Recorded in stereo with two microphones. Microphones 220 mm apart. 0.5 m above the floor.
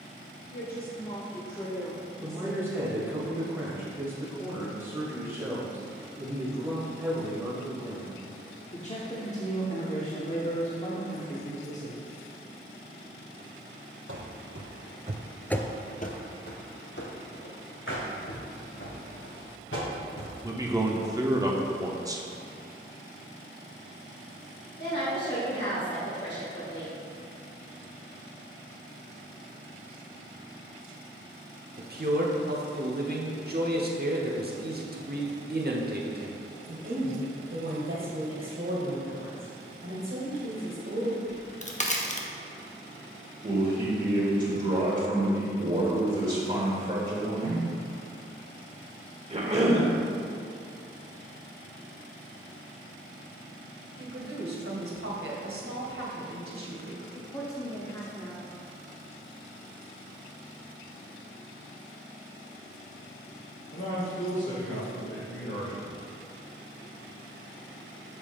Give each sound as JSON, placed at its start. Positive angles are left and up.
{"t": 0.5, "sound": "a woman speaking", "side_deg": 45, "distance_m": 1.5}
{"t": 2.2, "sound": "a man speaking", "side_deg": -10, "distance_m": 2.0}
{"t": 8.7, "sound": "a man speaking", "side_deg": 35, "distance_m": 1.1}
{"t": 14.1, "sound": "running footsteps", "side_deg": -70, "distance_m": 1.2}
{"t": 20.4, "sound": "a man speaking", "side_deg": -15, "distance_m": 0.7}
{"t": 24.8, "sound": "a woman speaking", "side_deg": 50, "distance_m": 2.0}
{"t": 31.8, "sound": "a man speaking", "side_deg": -45, "distance_m": 1.0}
{"t": 36.7, "sound": "a woman speaking", "side_deg": -60, "distance_m": 2.0}
{"t": 41.3, "sound": "a crack", "side_deg": 35, "distance_m": 0.8}
{"t": 43.4, "sound": "a man speaking", "side_deg": -35, "distance_m": 1.5}
{"t": 49.3, "sound": "a cough", "side_deg": -30, "distance_m": 1.3}
{"t": 54.0, "sound": "a woman speaking", "side_deg": -70, "distance_m": 1.9}
{"t": 57.1, "sound": "a woman speaking", "side_deg": 15, "distance_m": 0.8}
{"t": 63.7, "sound": "a man speaking", "side_deg": 55, "distance_m": 1.5}